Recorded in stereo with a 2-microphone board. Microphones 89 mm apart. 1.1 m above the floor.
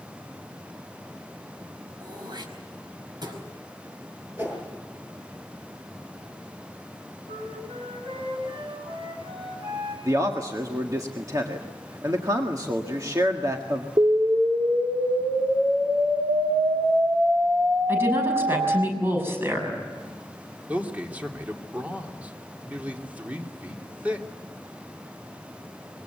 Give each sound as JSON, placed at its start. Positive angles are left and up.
{"t": 2.0, "sound": "throat clearing", "side_deg": -55, "distance_m": 4.5}
{"t": 4.4, "sound": "a whoosh", "side_deg": -25, "distance_m": 8.0}
{"t": 7.2, "sound": "a flute", "side_deg": -80, "distance_m": 8.5}
{"t": 10.1, "sound": "a man speaking", "side_deg": -40, "distance_m": 1.7}
{"t": 14.0, "sound": "an explosion", "side_deg": -50, "distance_m": 2.0}
{"t": 17.9, "sound": "a woman speaking", "side_deg": -25, "distance_m": 7.0}
{"t": 20.7, "sound": "a man speaking", "side_deg": -20, "distance_m": 3.0}